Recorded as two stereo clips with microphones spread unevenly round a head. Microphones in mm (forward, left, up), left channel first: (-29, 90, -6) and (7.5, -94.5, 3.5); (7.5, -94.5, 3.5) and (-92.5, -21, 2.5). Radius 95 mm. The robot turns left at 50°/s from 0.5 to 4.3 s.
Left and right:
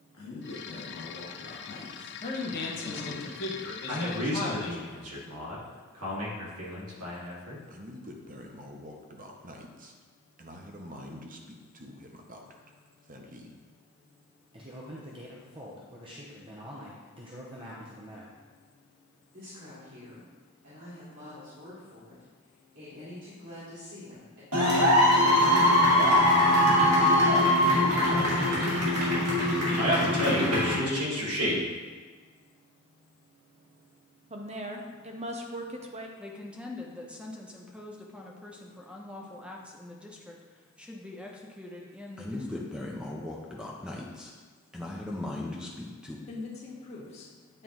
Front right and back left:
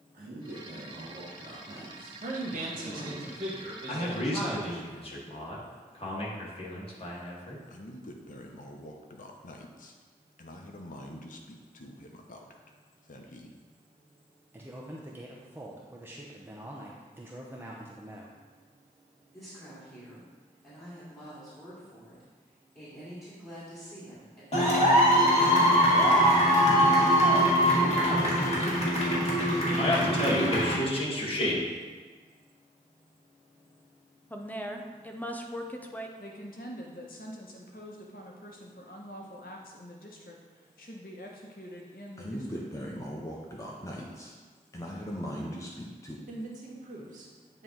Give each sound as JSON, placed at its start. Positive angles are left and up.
{"t": 0.1, "sound": "a man speaking", "azimuth_deg": 125, "distance_m": 1.6}
{"t": 2.2, "sound": "a man speaking", "azimuth_deg": 155, "distance_m": 1.3}
{"t": 3.9, "sound": "a man speaking", "azimuth_deg": -55, "distance_m": 1.8}
{"t": 7.7, "sound": "a man speaking", "azimuth_deg": -30, "distance_m": 0.7}
{"t": 14.5, "sound": "a man speaking", "azimuth_deg": -145, "distance_m": 0.7}
{"t": 19.3, "sound": "a woman speaking", "azimuth_deg": -100, "distance_m": 2.5}
{"t": 24.5, "sound": "a clap", "azimuth_deg": -70, "distance_m": 1.7}
{"t": 29.8, "sound": "a man speaking", "azimuth_deg": -80, "distance_m": 1.7}
{"t": 34.3, "sound": "a woman speaking", "azimuth_deg": -100, "distance_m": 0.6}
{"t": 36.2, "sound": "a woman speaking", "azimuth_deg": 5, "distance_m": 0.7}
{"t": 42.2, "sound": "a man speaking", "azimuth_deg": 10, "distance_m": 0.6}
{"t": 46.3, "sound": "a woman speaking", "azimuth_deg": 160, "distance_m": 1.4}